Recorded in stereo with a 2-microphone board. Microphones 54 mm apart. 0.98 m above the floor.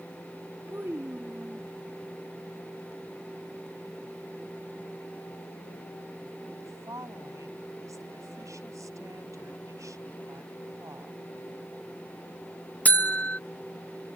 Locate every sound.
0.7 s a child speaking: 45° right (ahead or behind)
6.6 s a woman speaking: 75° right (ahead or behind)
12.8 s a buzzer: 30° left (ahead or behind)